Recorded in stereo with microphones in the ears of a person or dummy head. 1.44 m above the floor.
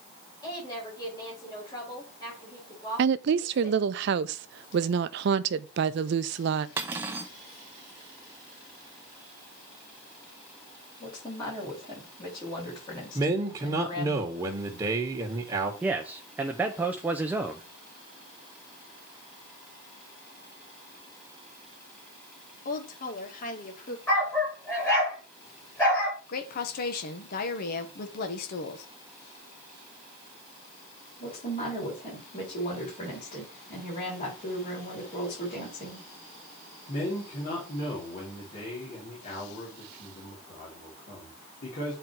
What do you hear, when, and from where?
0.4 s a woman speaking: 25° left (ahead or behind), 6 m
3.0 s a woman speaking: 65° right (ahead or behind), 0.6 m
6.8 s cutlery clinking: 10° right (ahead or behind), 0.6 m
11.0 s a woman speaking: 30° left (ahead or behind), 6.5 m
13.2 s a man speaking: 25° right (ahead or behind), 1.6 m
15.8 s a man speaking: 15° right (ahead or behind), 0.8 m
22.6 s a woman speaking: 40° left (ahead or behind), 2.5 m
24.1 s a dog barking: 15° left (ahead or behind), 6.5 m
26.3 s a woman speaking: 50° left (ahead or behind), 1.3 m
31.2 s a woman speaking: 35° left (ahead or behind), 5.5 m
36.9 s a man speaking: 45° left (ahead or behind), 3.5 m